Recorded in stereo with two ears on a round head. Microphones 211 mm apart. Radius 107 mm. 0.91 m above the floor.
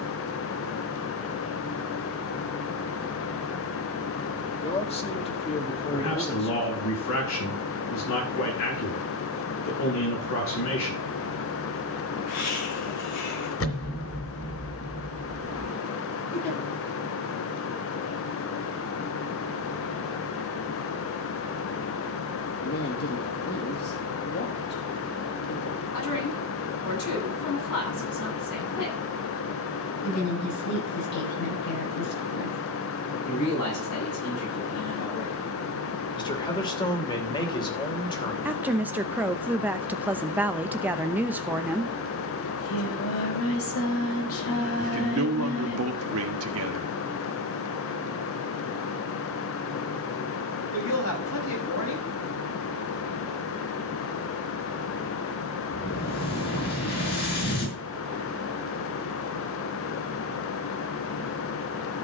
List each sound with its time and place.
4.5 s a man speaking: 25° left (ahead or behind), 2 m
5.9 s a man speaking: 65° left (ahead or behind), 8.5 m
12.3 s laughter: 75° left (ahead or behind), 2.0 m
13.6 s an explosion: 60° left (ahead or behind), 3 m
16.3 s a giggle: 80° left, 5 m
22.6 s a woman speaking: 50° left (ahead or behind), 1.4 m
25.9 s a woman speaking: 70° left (ahead or behind), 9 m
30.0 s a woman speaking: 55° left (ahead or behind), 9 m
33.2 s a man speaking: 75° left (ahead or behind), 7 m
36.1 s a man speaking: 20° left (ahead or behind), 2.5 m
38.5 s a woman speaking: 10° right (ahead or behind), 0.8 m
42.5 s singing: 65° left (ahead or behind), 2 m
44.8 s a man speaking: 65° right (ahead or behind), 1.6 m
50.7 s a woman speaking: 75° left (ahead or behind), 6 m
55.7 s an explosion: 50° left (ahead or behind), 5 m